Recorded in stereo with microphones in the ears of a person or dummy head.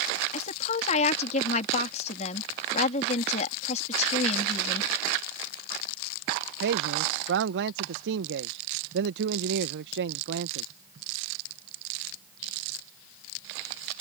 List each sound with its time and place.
0.3 s a woman speaking: 40° left (ahead or behind)
6.6 s a man speaking: 65° right (ahead or behind)